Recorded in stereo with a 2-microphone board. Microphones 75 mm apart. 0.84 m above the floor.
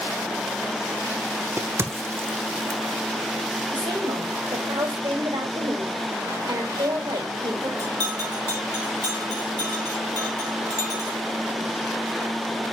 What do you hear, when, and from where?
1.6 s a crack: 35° right (ahead or behind), 0.8 m
3.7 s a woman speaking: 75° right (ahead or behind), 4 m
7.8 s a bell: 55° right (ahead or behind), 3 m